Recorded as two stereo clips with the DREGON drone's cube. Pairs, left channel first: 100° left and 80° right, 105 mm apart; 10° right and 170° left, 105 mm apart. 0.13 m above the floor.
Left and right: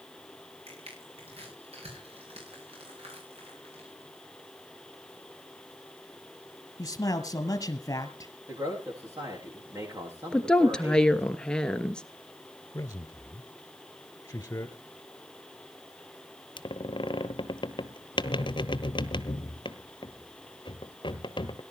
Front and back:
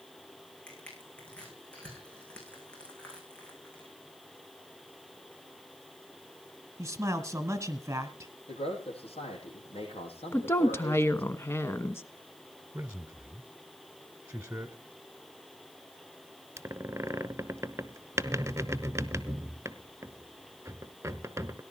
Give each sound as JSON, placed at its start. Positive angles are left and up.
{"t": 0.7, "sound": "crushing", "azimuth_deg": -90, "distance_m": 8.5}
{"t": 6.8, "sound": "a man speaking", "azimuth_deg": 125, "distance_m": 1.3}
{"t": 8.5, "sound": "a man speaking", "azimuth_deg": -25, "distance_m": 8.5}
{"t": 10.3, "sound": "a woman speaking", "azimuth_deg": 30, "distance_m": 1.1}
{"t": 12.7, "sound": "a man speaking", "azimuth_deg": 110, "distance_m": 1.3}
{"t": 16.6, "sound": "a squeak", "azimuth_deg": 115, "distance_m": 1.0}